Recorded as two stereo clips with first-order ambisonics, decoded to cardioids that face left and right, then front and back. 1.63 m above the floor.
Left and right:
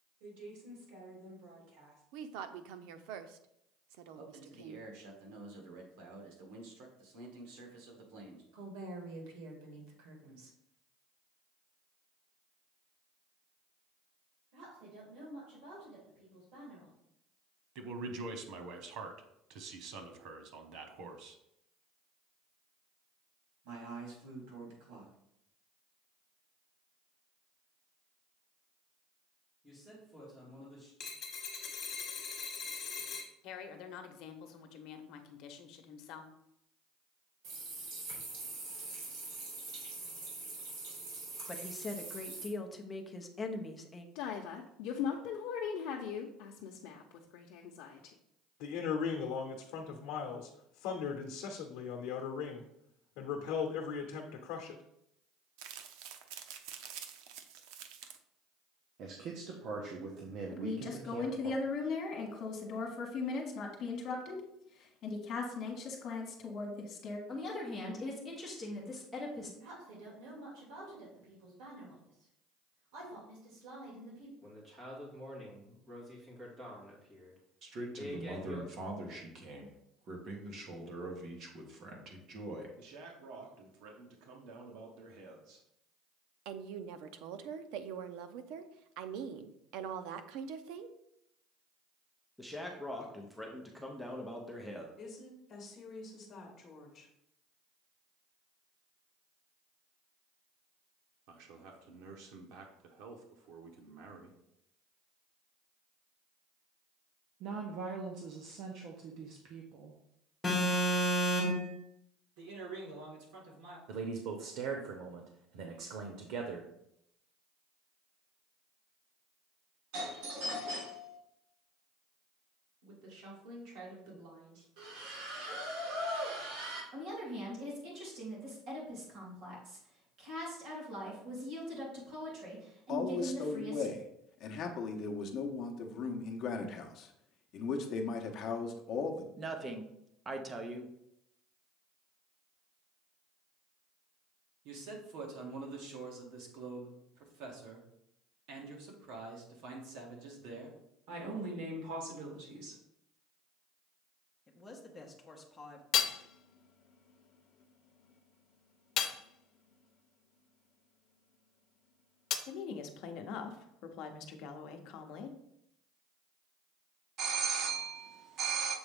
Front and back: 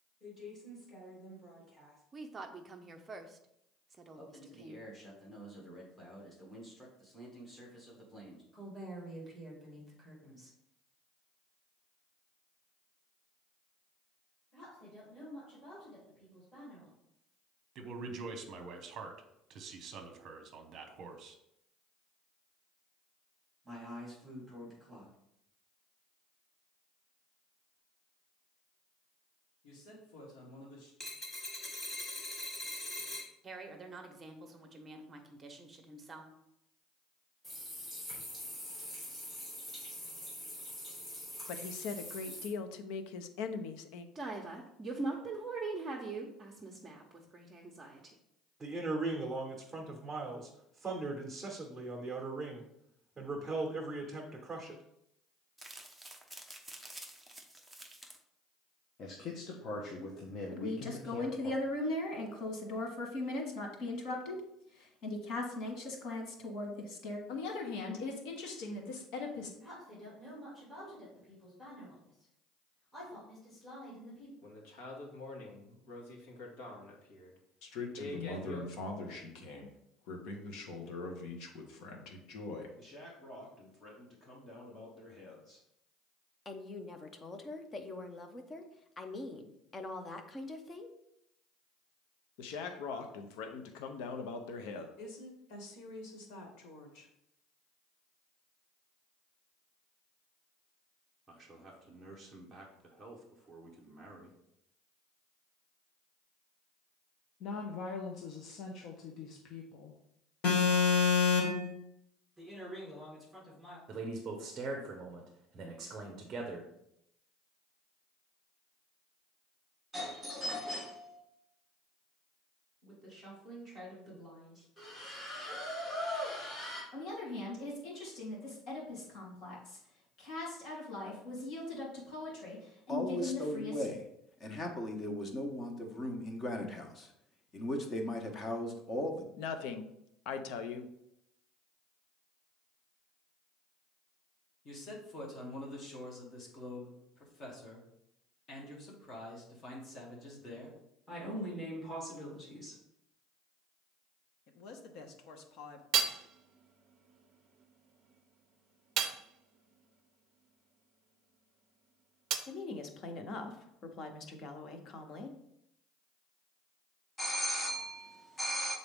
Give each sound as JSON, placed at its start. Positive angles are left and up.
{"t": 0.2, "sound": "a woman speaking", "azimuth_deg": -75, "distance_m": 3.5}
{"t": 2.1, "sound": "a woman speaking", "azimuth_deg": -105, "distance_m": 0.6}
{"t": 4.2, "sound": "a man speaking", "azimuth_deg": -80, "distance_m": 1.8}
{"t": 8.5, "sound": "a woman speaking", "azimuth_deg": -85, "distance_m": 2.0}
{"t": 14.5, "sound": "a woman speaking", "azimuth_deg": -80, "distance_m": 3.0}
{"t": 17.8, "sound": "a man speaking", "azimuth_deg": -125, "distance_m": 0.9}
{"t": 23.6, "sound": "a man speaking", "azimuth_deg": -90, "distance_m": 3.5}
{"t": 29.6, "sound": "a man speaking", "azimuth_deg": -5, "distance_m": 2.0}
{"t": 31.0, "sound": "a dropped coin", "azimuth_deg": 65, "distance_m": 1.4}
{"t": 33.4, "sound": "a woman speaking", "azimuth_deg": 110, "distance_m": 0.8}
{"t": 37.4, "sound": "a running tap", "azimuth_deg": -75, "distance_m": 3.0}
{"t": 41.5, "sound": "a woman speaking", "azimuth_deg": 15, "distance_m": 0.6}
{"t": 44.1, "sound": "a woman speaking", "azimuth_deg": 105, "distance_m": 0.6}
{"t": 48.6, "sound": "a man speaking", "azimuth_deg": 100, "distance_m": 0.8}
{"t": 55.6, "sound": "crumpling", "azimuth_deg": -95, "distance_m": 0.6}
{"t": 59.0, "sound": "a man speaking", "azimuth_deg": -50, "distance_m": 0.8}
{"t": 60.5, "sound": "a woman speaking", "azimuth_deg": 40, "distance_m": 1.4}
{"t": 67.3, "sound": "a woman speaking", "azimuth_deg": 5, "distance_m": 1.1}
{"t": 69.6, "sound": "a woman speaking", "azimuth_deg": -85, "distance_m": 2.5}
{"t": 74.4, "sound": "a man speaking", "azimuth_deg": -15, "distance_m": 1.9}
{"t": 77.6, "sound": "a man speaking", "azimuth_deg": -35, "distance_m": 1.3}
{"t": 82.8, "sound": "a man speaking", "azimuth_deg": -70, "distance_m": 1.1}
{"t": 86.5, "sound": "a woman speaking", "azimuth_deg": -75, "distance_m": 0.6}
{"t": 92.4, "sound": "a man speaking", "azimuth_deg": 0, "distance_m": 0.6}
{"t": 95.0, "sound": "a woman speaking", "azimuth_deg": 25, "distance_m": 1.4}
{"t": 101.3, "sound": "a man speaking", "azimuth_deg": -95, "distance_m": 0.9}
{"t": 107.4, "sound": "a woman speaking", "azimuth_deg": -45, "distance_m": 0.7}
{"t": 110.4, "sound": "an alarm", "azimuth_deg": 10, "distance_m": 2.0}
{"t": 112.4, "sound": "a man speaking", "azimuth_deg": -95, "distance_m": 3.5}
{"t": 113.9, "sound": "a man speaking", "azimuth_deg": -110, "distance_m": 0.8}
{"t": 119.9, "sound": "a doorbell", "azimuth_deg": -95, "distance_m": 3.5}
{"t": 122.8, "sound": "a woman speaking", "azimuth_deg": -75, "distance_m": 1.7}
{"t": 124.8, "sound": "a splash", "azimuth_deg": -80, "distance_m": 3.0}
{"t": 126.9, "sound": "a woman speaking", "azimuth_deg": -45, "distance_m": 3.0}
{"t": 132.9, "sound": "a man speaking", "azimuth_deg": 60, "distance_m": 0.8}
{"t": 139.4, "sound": "a woman speaking", "azimuth_deg": -15, "distance_m": 0.7}
{"t": 144.7, "sound": "a man speaking", "azimuth_deg": -60, "distance_m": 1.7}
{"t": 151.1, "sound": "a woman speaking", "azimuth_deg": -75, "distance_m": 2.5}
{"t": 154.5, "sound": "a man speaking", "azimuth_deg": 15, "distance_m": 1.0}
{"t": 155.9, "sound": "hammering", "azimuth_deg": 135, "distance_m": 0.5}
{"t": 162.5, "sound": "a woman speaking", "azimuth_deg": 55, "distance_m": 0.7}
{"t": 167.2, "sound": "a doorbell", "azimuth_deg": -75, "distance_m": 0.6}